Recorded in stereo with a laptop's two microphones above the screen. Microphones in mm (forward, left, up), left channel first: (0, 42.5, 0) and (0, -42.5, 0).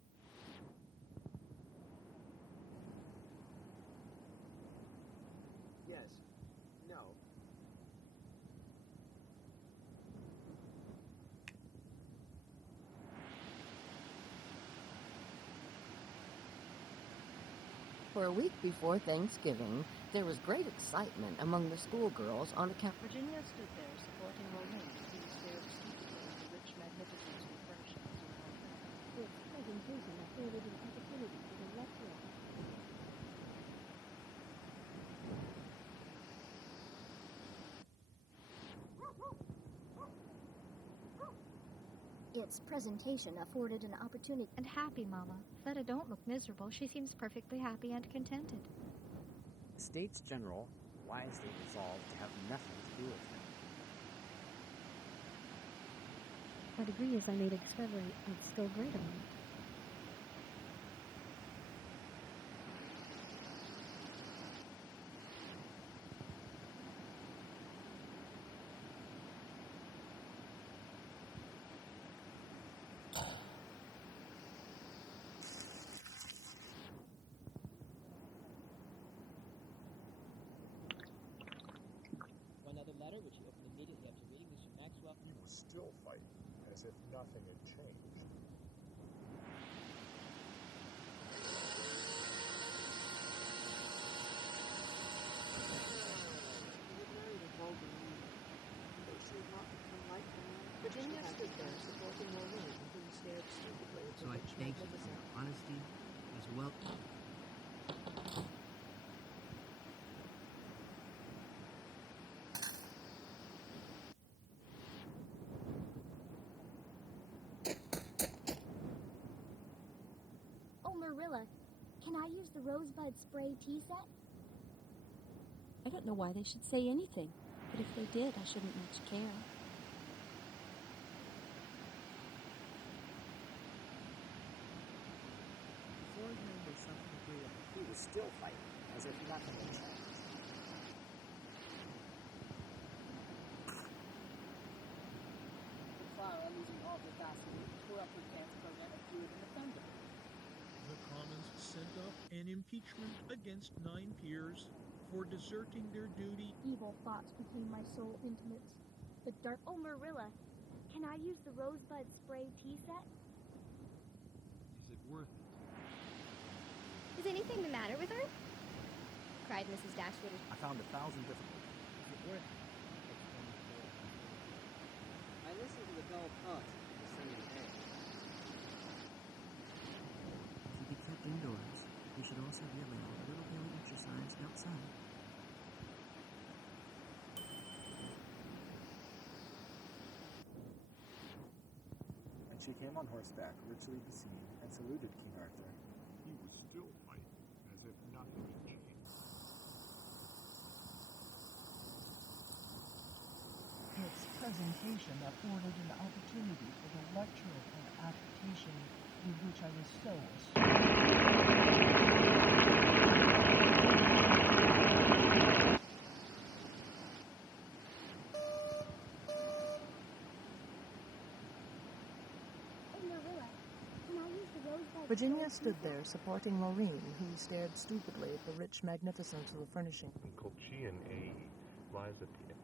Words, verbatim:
Yes. No. For a week before Thanksgiving, there was great excitement among the schoolgirls on account. Virginia stood there supporting Lorraine to see their seats in the rich magnificence of furnishings around them. This presentation afforded an opportunity for the lecturer. Its presentation afforded an opportunity. And happy, Mama. Fleda don't look miserable. She seems perfectly happy and contented. The States General wisely resolved to have nothing to do with him. My degree is I made a discovery of still greater one. Which he opened immediately after reading Mister Maxwell. He was still fighting, as if nothing had changed. Virginia stood there supporting Lorraine, who stared stupidly at the So I thank you for your honesty as well. Marilla, can I use the Rosebud spray tea set? I don't know why they should say anything, but if they did, I shouldn't much care. Before him was something real. He was still fighting, as if nothing had changed. Clara, losing all her fascinating, tore up her dance program and threw it in the thunder. The Commons sent up an impeachment against nine peers for deserting their duty. Evil thoughts became my sole intimates. The dark... Oh, Marilla, can I use the Rosebud spray tea set? Is it worth it? Is anything the matter with her? Cried Missus Dashwood. I found a thousand difficulties. Is it worth it? I listened to the dull parts of the sunny day. Be kept indoors. We should also be allowed a little daily exercise outside. And she came on horseback, richly beseen, and saluted King Arthur. He was still fighting, as if nothing had changed. Its presentation afforded an opportunity for the lecture and adaptation in which I was so Hey Marilla, can I use the Rosebud? Virginia stood there supporting Maureen, who stared stupidly at the rich magnificence of the furnishing. And Colchian A lies at the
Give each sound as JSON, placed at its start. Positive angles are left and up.
{"t": 5.9, "sound": "a man speaking", "side_deg": 55}
{"t": 11.5, "sound": "a finger snap", "side_deg": 0}
{"t": 18.1, "sound": "a woman speaking", "side_deg": -55}
{"t": 23.0, "sound": "a woman speaking", "side_deg": 10}
{"t": 29.2, "sound": "a woman speaking", "side_deg": -45}
{"t": 39.0, "sound": "a dog barking", "side_deg": 0}
{"t": 42.3, "sound": "a woman speaking", "side_deg": -50}
{"t": 44.6, "sound": "a woman speaking", "side_deg": 10}
{"t": 49.8, "sound": "a man speaking", "side_deg": 30}
{"t": 56.8, "sound": "a woman speaking", "side_deg": 15}
{"t": 73.1, "sound": "a gunshot", "side_deg": 75}
{"t": 75.4, "sound": "crumpling", "side_deg": 40}
{"t": 80.9, "sound": "a gasp", "side_deg": -10}
{"t": 82.6, "sound": "a man speaking", "side_deg": -75}
{"t": 85.2, "sound": "a man speaking", "side_deg": 45}
{"t": 91.2, "sound": "a blender", "side_deg": -65}
{"t": 96.9, "sound": "a woman speaking", "side_deg": 55}
{"t": 100.8, "sound": "a woman speaking", "side_deg": 5}
{"t": 104.2, "sound": "a man speaking", "side_deg": 0}
{"t": 106.8, "sound": "a cupboard door", "side_deg": -75}
{"t": 112.5, "sound": "breaking glass", "side_deg": -55}
{"t": 117.6, "sound": "running footsteps", "side_deg": -10}
{"t": 120.8, "sound": "a woman speaking", "side_deg": -60}
{"t": 125.8, "sound": "a woman speaking", "side_deg": 70}
{"t": 136.0, "sound": "a woman speaking", "side_deg": 30}
{"t": 137.8, "sound": "a man speaking", "side_deg": -35}
{"t": 143.7, "sound": "crushing", "side_deg": 30}
{"t": 146.0, "sound": "a woman speaking", "side_deg": 75}
{"t": 150.8, "sound": "a man speaking", "side_deg": 5}
{"t": 156.6, "sound": "a woman speaking", "side_deg": -55}
{"t": 159.7, "sound": "a woman speaking", "side_deg": 15}
{"t": 164.7, "sound": "a man speaking", "side_deg": 15}
{"t": 167.2, "sound": "a woman speaking", "side_deg": 0}
{"t": 170.5, "sound": "a man speaking", "side_deg": -35}
{"t": 172.0, "sound": "a man speaking", "side_deg": -20}
{"t": 175.4, "sound": "a man speaking", "side_deg": -5}
{"t": 180.7, "sound": "a man speaking", "side_deg": 30}
{"t": 187.4, "sound": "a chime", "side_deg": 5}
{"t": 192.5, "sound": "a man speaking", "side_deg": 35}
{"t": 196.2, "sound": "a man speaking", "side_deg": -20}
{"t": 199.1, "sound": "frying", "side_deg": 35}
{"t": 204.0, "sound": "a woman speaking", "side_deg": 10}
{"t": 210.6, "sound": "boiling", "side_deg": 20}
{"t": 218.3, "sound": "an alarm", "side_deg": 50}
{"t": 222.9, "sound": "a woman speaking", "side_deg": 55}
{"t": 225.1, "sound": "a woman speaking", "side_deg": -40}
{"t": 230.2, "sound": "a man speaking", "side_deg": 15}